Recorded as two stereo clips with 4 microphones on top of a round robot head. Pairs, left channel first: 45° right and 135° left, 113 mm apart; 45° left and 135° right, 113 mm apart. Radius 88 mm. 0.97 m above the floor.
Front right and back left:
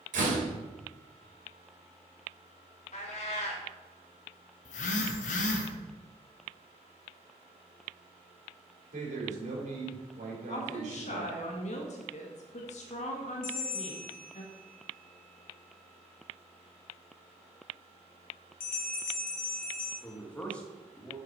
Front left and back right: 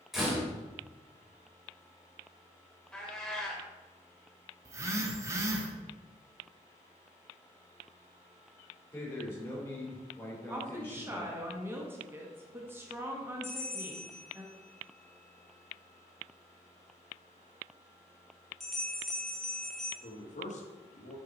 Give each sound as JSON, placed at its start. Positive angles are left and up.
{"t": 0.1, "sound": "a door slam", "azimuth_deg": 140, "distance_m": 2.5}
{"t": 2.9, "sound": "a cat meowing", "azimuth_deg": -35, "distance_m": 0.8}
{"t": 4.7, "sound": "a phone buzzing", "azimuth_deg": -65, "distance_m": 0.8}
{"t": 8.9, "sound": "a man speaking", "azimuth_deg": 120, "distance_m": 3.5}
{"t": 10.5, "sound": "a woman speaking", "azimuth_deg": -60, "distance_m": 1.2}
{"t": 13.4, "sound": "a bell", "azimuth_deg": -40, "distance_m": 1.0}
{"t": 20.0, "sound": "a man speaking", "azimuth_deg": 35, "distance_m": 1.5}